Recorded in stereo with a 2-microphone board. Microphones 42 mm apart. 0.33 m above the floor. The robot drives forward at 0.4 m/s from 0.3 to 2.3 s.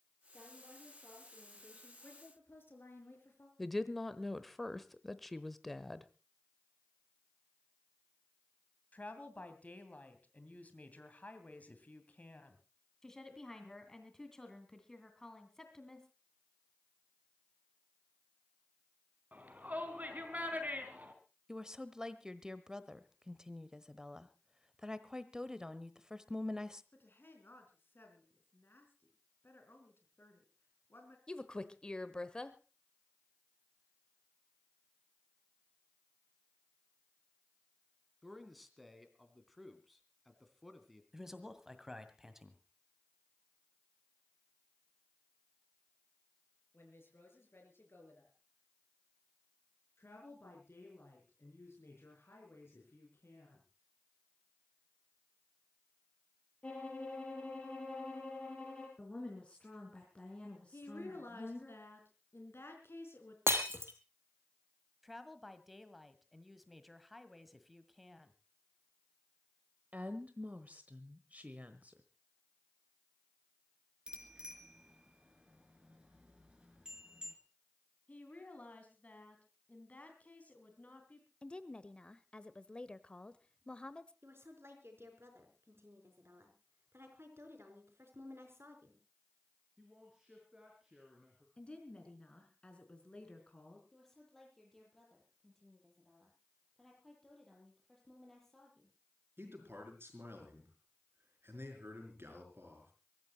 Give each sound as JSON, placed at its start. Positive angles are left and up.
{"t": 0.3, "sound": "a woman speaking", "side_deg": -20, "distance_m": 9.0}
{"t": 2.0, "sound": "a woman speaking", "side_deg": 60, "distance_m": 4.5}
{"t": 3.6, "sound": "a woman speaking", "side_deg": 5, "distance_m": 0.9}
{"t": 8.9, "sound": "a woman speaking", "side_deg": 35, "distance_m": 2.5}
{"t": 13.0, "sound": "a woman speaking", "side_deg": 10, "distance_m": 2.5}
{"t": 19.3, "sound": "a shout", "side_deg": -40, "distance_m": 3.5}
{"t": 21.5, "sound": "a woman speaking", "side_deg": -15, "distance_m": 1.1}
{"t": 26.9, "sound": "a woman speaking", "side_deg": 60, "distance_m": 4.0}
{"t": 31.3, "sound": "a woman speaking", "side_deg": 20, "distance_m": 1.1}
{"t": 38.2, "sound": "a man speaking", "side_deg": 0, "distance_m": 2.5}
{"t": 41.1, "sound": "a man speaking", "side_deg": -10, "distance_m": 2.0}
{"t": 46.7, "sound": "a woman speaking", "side_deg": 65, "distance_m": 5.5}
{"t": 50.0, "sound": "a woman speaking", "side_deg": 75, "distance_m": 5.0}
{"t": 56.6, "sound": "a violin", "side_deg": 25, "distance_m": 4.5}
{"t": 59.0, "sound": "a woman speaking", "side_deg": 25, "distance_m": 3.5}
{"t": 60.7, "sound": "a woman speaking", "side_deg": 75, "distance_m": 3.5}
{"t": 63.5, "sound": "breaking glass", "side_deg": -70, "distance_m": 2.0}
{"t": 65.0, "sound": "a woman speaking", "side_deg": 0, "distance_m": 1.5}
{"t": 69.9, "sound": "a woman speaking", "side_deg": -35, "distance_m": 1.1}
{"t": 74.1, "sound": "a bicycle bell", "side_deg": -20, "distance_m": 3.5}
{"t": 78.1, "sound": "a woman speaking", "side_deg": 35, "distance_m": 3.5}
{"t": 81.4, "sound": "a woman speaking", "side_deg": 25, "distance_m": 0.9}
{"t": 84.2, "sound": "a woman speaking", "side_deg": -75, "distance_m": 4.5}
{"t": 89.8, "sound": "a man speaking", "side_deg": -15, "distance_m": 4.0}
{"t": 91.6, "sound": "a woman speaking", "side_deg": 25, "distance_m": 4.5}
{"t": 93.9, "sound": "a woman speaking", "side_deg": 10, "distance_m": 7.5}
{"t": 99.4, "sound": "a man speaking", "side_deg": -65, "distance_m": 5.5}